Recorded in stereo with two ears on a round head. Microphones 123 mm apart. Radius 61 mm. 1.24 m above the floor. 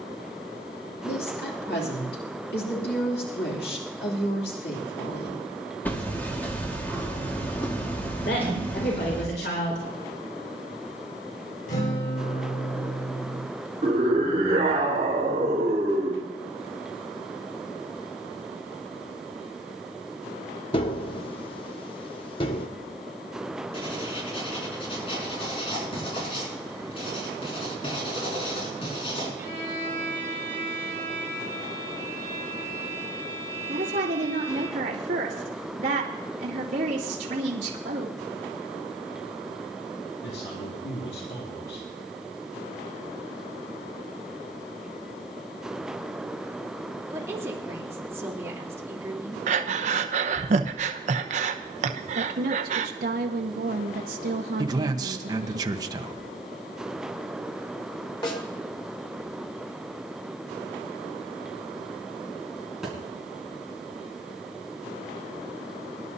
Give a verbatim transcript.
This at present is the dearest wish of yours faithfully. Then everybody was a child. That's why they did not know her at first. That and her very strange clothes. This unruly storms. What is it, Grace? Sylvia asked eagerly. Like notes which die when born, but still haunt. He glanced at the church tower.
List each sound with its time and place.
1.0 s a woman speaking: 85° left, 3 m
5.8 s hammering: 15° left (ahead or behind), 1.8 m
8.2 s a woman speaking: 80° left, 4 m
11.7 s a guitar: 65° left (ahead or behind), 6 m
13.8 s a scream: 35° right (ahead or behind), 4 m
20.7 s tapping: 40° left (ahead or behind), 0.9 m
23.7 s writing: 40° left (ahead or behind), 5.5 m
29.4 s a violin: 20° right (ahead or behind), 5.5 m
33.7 s a woman speaking: 60° right (ahead or behind), 2.5 m
40.2 s a man speaking: 85° left, 2.5 m
47.1 s a woman speaking: 20° right (ahead or behind), 3 m
49.5 s breathing: 55° right (ahead or behind), 0.8 m
52.1 s a woman speaking: 70° right (ahead or behind), 0.9 m
54.6 s a man speaking: 30° right (ahead or behind), 1.1 m
58.2 s a snare drum: 30° left (ahead or behind), 1.6 m
62.8 s a thud: centre (ahead or behind), 4.5 m